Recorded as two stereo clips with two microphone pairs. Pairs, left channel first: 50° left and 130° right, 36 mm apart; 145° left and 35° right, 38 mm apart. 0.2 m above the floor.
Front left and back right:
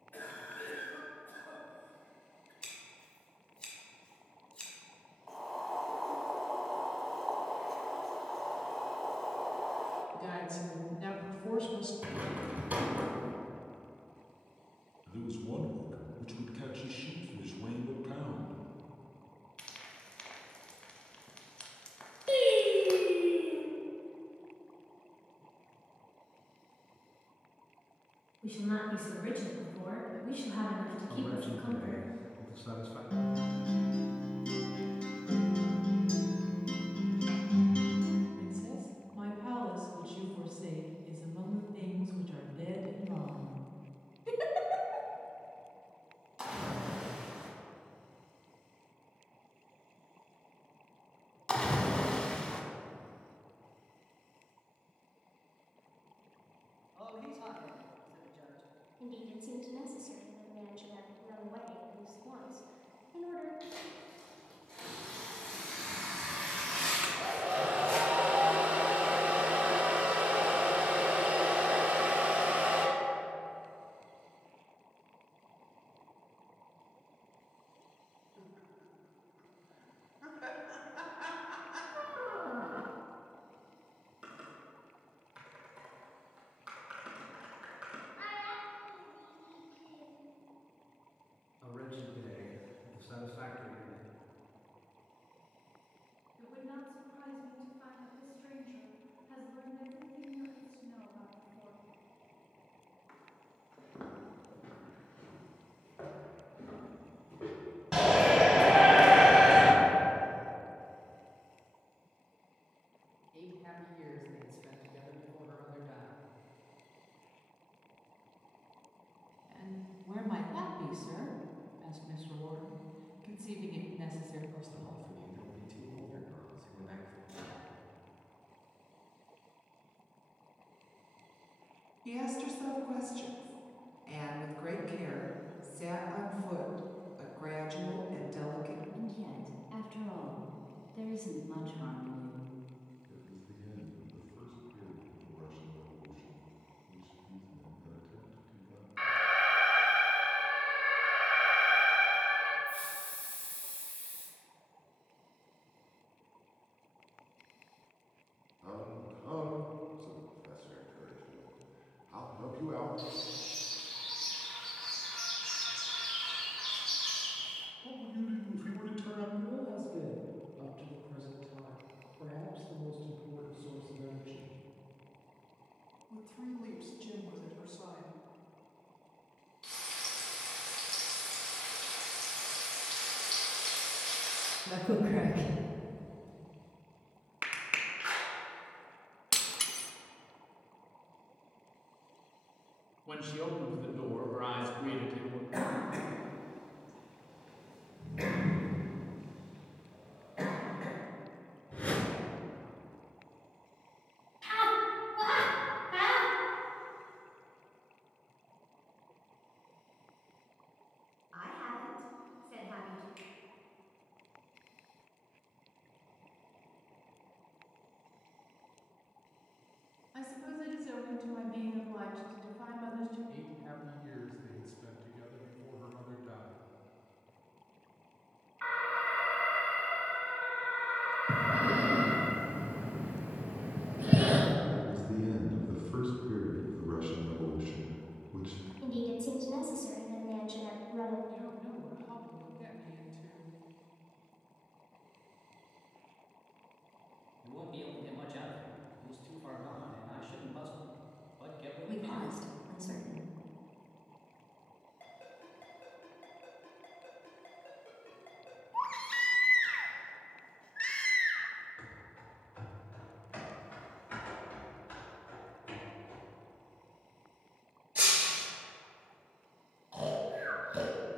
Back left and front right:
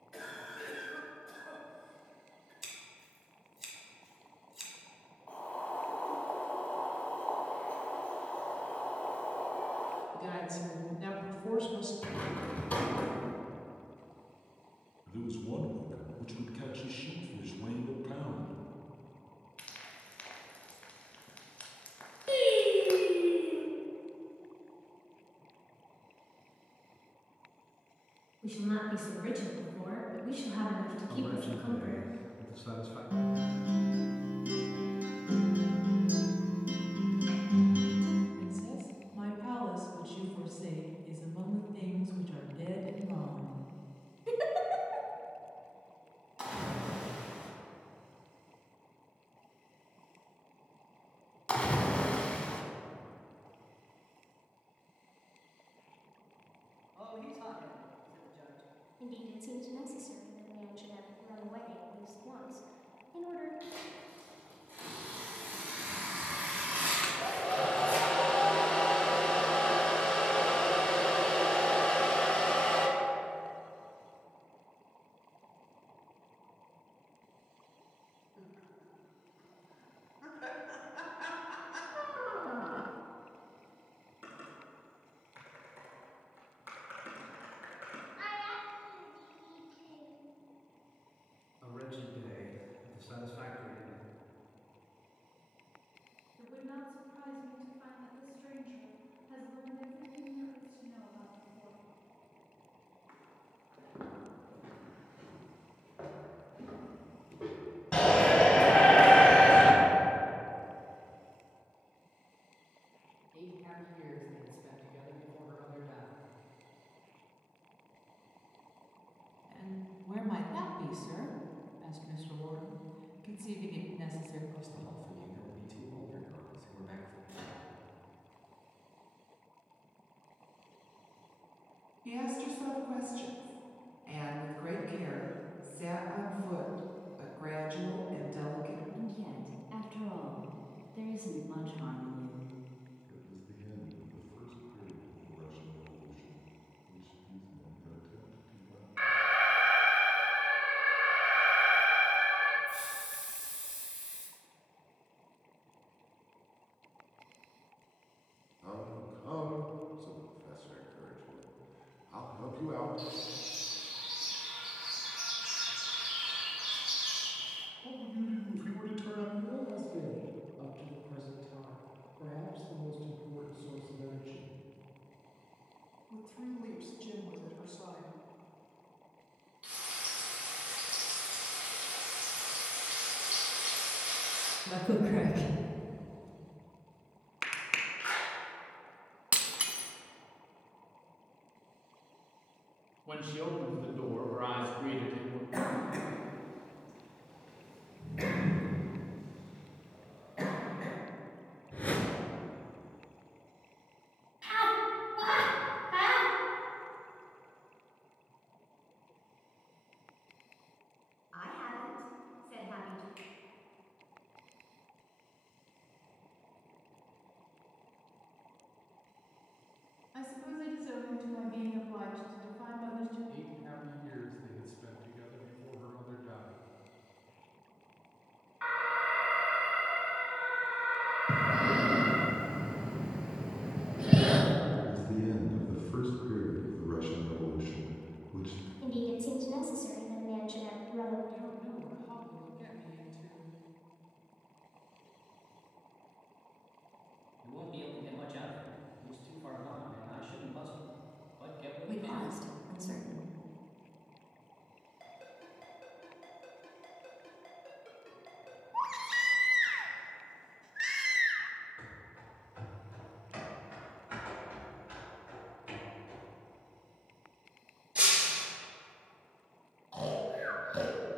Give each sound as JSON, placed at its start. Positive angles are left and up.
{"t": 0.1, "sound": "a cough", "azimuth_deg": 45, "distance_m": 2.5}
{"t": 2.6, "sound": "scissors", "azimuth_deg": 30, "distance_m": 1.4}
{"t": 5.3, "sound": "boiling", "azimuth_deg": 135, "distance_m": 1.0}
{"t": 10.1, "sound": "a woman speaking", "azimuth_deg": 80, "distance_m": 1.2}
{"t": 12.0, "sound": "a rattle", "azimuth_deg": -165, "distance_m": 1.6}
{"t": 15.1, "sound": "a man speaking", "azimuth_deg": -150, "distance_m": 1.0}
{"t": 19.6, "sound": "frying", "azimuth_deg": 100, "distance_m": 0.9}
{"t": 22.3, "sound": "singing", "azimuth_deg": -85, "distance_m": 2.0}
{"t": 28.4, "sound": "a woman speaking", "azimuth_deg": 30, "distance_m": 2.0}
{"t": 31.1, "sound": "a man speaking", "azimuth_deg": 85, "distance_m": 1.4}
{"t": 33.1, "sound": "a guitar", "azimuth_deg": -5, "distance_m": 0.9}
{"t": 38.4, "sound": "a woman speaking", "azimuth_deg": -115, "distance_m": 1.3}
{"t": 44.3, "sound": "a giggle", "azimuth_deg": 15, "distance_m": 0.7}
{"t": 46.4, "sound": "a splash", "azimuth_deg": -80, "distance_m": 1.7}
{"t": 51.5, "sound": "a splash", "azimuth_deg": 100, "distance_m": 0.7}
{"t": 57.0, "sound": "a man speaking", "azimuth_deg": -70, "distance_m": 1.1}
{"t": 59.0, "sound": "a woman speaking", "azimuth_deg": -115, "distance_m": 1.1}
{"t": 63.6, "sound": "tearing paper", "azimuth_deg": -15, "distance_m": 2.0}
{"t": 67.0, "sound": "a hair dryer", "azimuth_deg": -150, "distance_m": 0.9}
{"t": 78.4, "sound": "laughter", "azimuth_deg": -100, "distance_m": 1.5}
{"t": 81.9, "sound": "a squeak", "azimuth_deg": -100, "distance_m": 0.5}
{"t": 84.2, "sound": "typing on a keyboard", "azimuth_deg": -70, "distance_m": 1.8}
{"t": 88.2, "sound": "a child speaking", "azimuth_deg": 35, "distance_m": 1.5}
{"t": 91.6, "sound": "a man speaking", "azimuth_deg": 45, "distance_m": 1.4}
{"t": 96.4, "sound": "a woman speaking", "azimuth_deg": 10, "distance_m": 2.0}
{"t": 103.1, "sound": "footsteps", "azimuth_deg": -35, "distance_m": 1.6}
{"t": 107.9, "sound": "a shout", "azimuth_deg": -175, "distance_m": 1.0}
{"t": 113.3, "sound": "a man speaking", "azimuth_deg": -25, "distance_m": 1.8}
{"t": 119.5, "sound": "a woman speaking", "azimuth_deg": -100, "distance_m": 1.1}
{"t": 124.5, "sound": "a man speaking", "azimuth_deg": -125, "distance_m": 1.2}
{"t": 127.3, "sound": "a microwave", "azimuth_deg": -70, "distance_m": 2.0}
{"t": 132.1, "sound": "a woman speaking", "azimuth_deg": -35, "distance_m": 1.8}
{"t": 138.9, "sound": "a woman speaking", "azimuth_deg": -5, "distance_m": 1.4}
{"t": 143.1, "sound": "a man speaking", "azimuth_deg": -160, "distance_m": 1.3}
{"t": 149.0, "sound": "an alarm", "azimuth_deg": -45, "distance_m": 1.8}
{"t": 152.7, "sound": "a hiss", "azimuth_deg": 25, "distance_m": 1.3}
{"t": 158.6, "sound": "a man speaking", "azimuth_deg": -110, "distance_m": 1.6}
{"t": 163.0, "sound": "a bird", "azimuth_deg": 0, "distance_m": 1.3}
{"t": 167.8, "sound": "a man speaking", "azimuth_deg": 5, "distance_m": 1.1}
{"t": 169.4, "sound": "a woman speaking", "azimuth_deg": -115, "distance_m": 1.7}
{"t": 176.1, "sound": "a woman speaking", "azimuth_deg": 95, "distance_m": 1.2}
{"t": 179.6, "sound": "frying", "azimuth_deg": -15, "distance_m": 1.9}
{"t": 184.7, "sound": "a crack", "azimuth_deg": -120, "distance_m": 0.9}
{"t": 188.0, "sound": "a clap", "azimuth_deg": -170, "distance_m": 1.5}
{"t": 189.3, "sound": "breaking glass", "azimuth_deg": -30, "distance_m": 0.6}
{"t": 193.1, "sound": "a man speaking", "azimuth_deg": -20, "distance_m": 1.3}
{"t": 195.5, "sound": "a cough", "azimuth_deg": -150, "distance_m": 1.3}
{"t": 201.7, "sound": "a whoosh", "azimuth_deg": 95, "distance_m": 0.6}
{"t": 204.4, "sound": "a scream", "azimuth_deg": -10, "distance_m": 1.8}
{"t": 211.3, "sound": "a woman speaking", "azimuth_deg": -170, "distance_m": 1.9}
{"t": 213.2, "sound": "a finger snap", "azimuth_deg": -70, "distance_m": 1.6}
{"t": 220.1, "sound": "a woman speaking", "azimuth_deg": -70, "distance_m": 1.8}
{"t": 223.3, "sound": "a man speaking", "azimuth_deg": 90, "distance_m": 1.1}
{"t": 228.6, "sound": "an alarm", "azimuth_deg": 15, "distance_m": 1.1}
{"t": 231.3, "sound": "breathing", "azimuth_deg": -100, "distance_m": 0.7}
{"t": 234.7, "sound": "a man speaking", "azimuth_deg": -165, "distance_m": 1.6}
{"t": 238.8, "sound": "a woman speaking", "azimuth_deg": 95, "distance_m": 1.2}
{"t": 241.3, "sound": "a woman speaking", "azimuth_deg": 95, "distance_m": 1.1}
{"t": 247.4, "sound": "a man speaking", "azimuth_deg": -50, "distance_m": 1.1}
{"t": 251.9, "sound": "a woman speaking", "azimuth_deg": 30, "distance_m": 1.0}
{"t": 255.0, "sound": "a ringtone", "azimuth_deg": 45, "distance_m": 2.0}
{"t": 258.7, "sound": "a baby crying", "azimuth_deg": 20, "distance_m": 0.6}
{"t": 261.8, "sound": "running footsteps", "azimuth_deg": 0, "distance_m": 2.0}
{"t": 267.9, "sound": "breaking glass", "azimuth_deg": -85, "distance_m": 2.5}
{"t": 269.9, "sound": "snoring", "azimuth_deg": -165, "distance_m": 1.7}